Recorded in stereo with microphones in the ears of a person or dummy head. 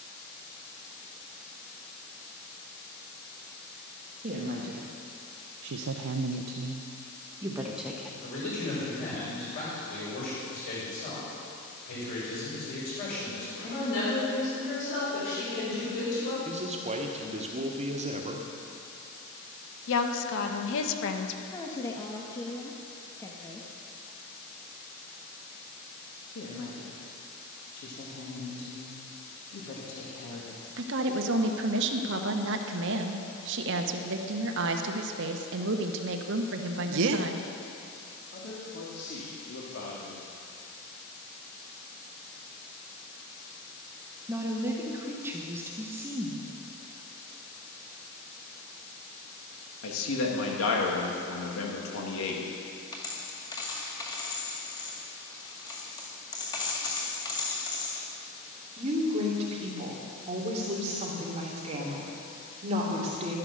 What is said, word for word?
Here, my dear, she said, handing it to me. You better take it. The religion of Japan is practically a worship of the state itself. Patriotism is the expression of this Emma pride. never thinks of herself, but she can do good to us. He's as white and as wolfy as ever. Young Scott and his friends. Oh, do they all here? Separate. Here, my dear, she said, handing it to me. You better take care of it. I thought it was only permission, Papa, not command, she answered, lifting her eyes to his face and moving to make room for him by her yeah. side. Mother, what sees you about it? Not a living creature is to be seen. I see that in my diary on November twenty-eighth. You great people always lose something by scandal, notwithstanding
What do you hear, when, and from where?
4.2 s a woman speaking: 50° right (ahead or behind), 1.4 m; by 8.1 s centre (ahead or behind), 1.3 m
8.2 s a man speaking: 50° left (ahead or behind), 5.5 m
13.6 s a woman speaking: 65° left (ahead or behind), 5.5 m
16.4 s a man speaking: 35° right (ahead or behind), 1.2 m
19.9 s a woman speaking: 75° left (ahead or behind), 1.3 m
21.5 s a woman speaking: 15° left (ahead or behind), 1.2 m
26.4 s a woman speaking: 65° left (ahead or behind), 1.9 m
30.8 s a woman speaking: 70° right (ahead or behind), 1.1 m
36.9 s a man speaking: 70° right (ahead or behind), 0.8 m
38.3 s a man speaking: 65° left (ahead or behind), 2 m
44.3 s a woman speaking: 10° right (ahead or behind), 1.1 m
49.8 s a man speaking: 75° left (ahead or behind), 2.5 m
52.9 s a dropped coin: 20° left (ahead or behind), 2 m
58.8 s a woman speaking: 35° right (ahead or behind), 2.5 m